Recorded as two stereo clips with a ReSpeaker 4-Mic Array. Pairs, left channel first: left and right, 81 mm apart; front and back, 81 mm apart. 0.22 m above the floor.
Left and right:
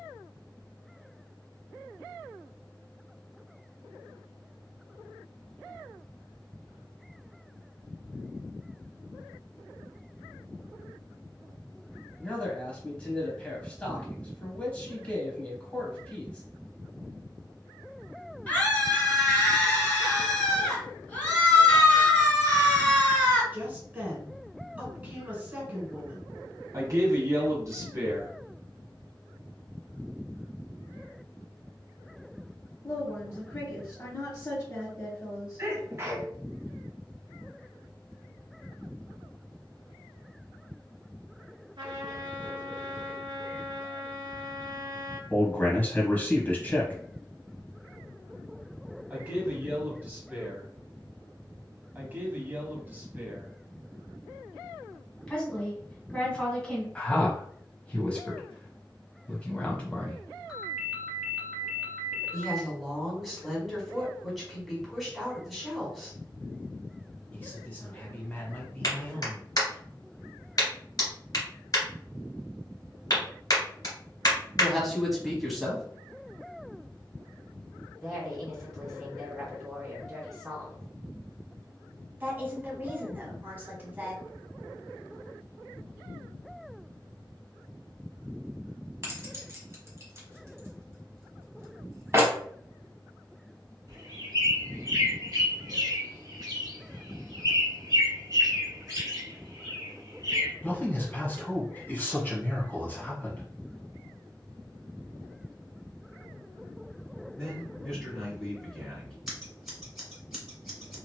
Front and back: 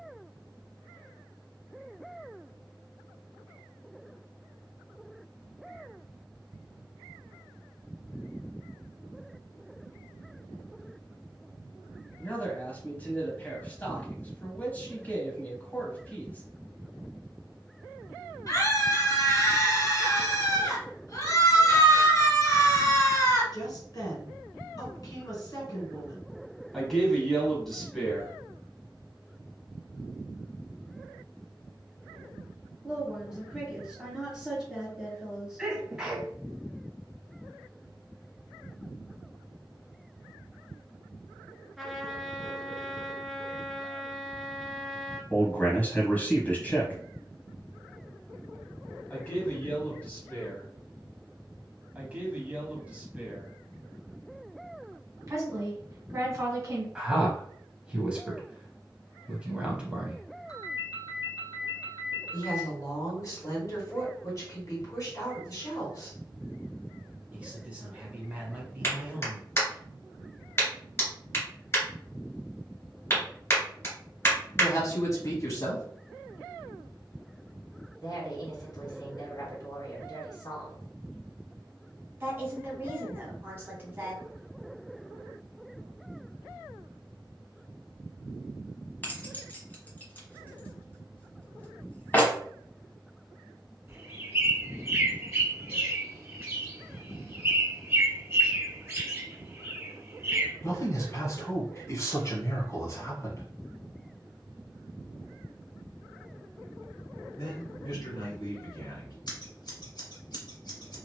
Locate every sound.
12.2 s a man speaking: 35° left, 1.0 m
18.5 s a scream: 25° left, 1.8 m
23.5 s a woman speaking: 25° right, 1.9 m
26.7 s a man speaking: 85° right, 1.5 m
32.8 s a woman speaking: 100° left, 1.5 m
35.6 s a sneeze: 105° right, 1.1 m
41.8 s a trumpet: 90° right, 0.8 m
45.3 s a man speaking: 45° left, 1.0 m
49.1 s a man speaking: 45° right, 1.3 m
52.0 s a man speaking: 130° right, 1.0 m
55.3 s a woman speaking: 160° left, 1.5 m
57.0 s a man speaking: 130° left, 1.0 m
60.5 s a ringtone: 10° right, 1.6 m
62.3 s a woman speaking: straight ahead, 1.8 m
67.3 s a man speaking: 125° left, 1.2 m
68.8 s a clap: 55° left, 1.9 m
74.6 s a man speaking: straight ahead, 1.2 m
78.0 s a woman speaking: straight ahead, 1.7 m
82.2 s a woman speaking: 135° right, 1.5 m
89.0 s keys jangling: 55° right, 1.2 m
93.9 s a bird: 125° right, 1.3 m
100.6 s a man speaking: 30° left, 1.5 m
107.4 s a man speaking: 5° left, 1.6 m
109.3 s scissors: 5° right, 1.8 m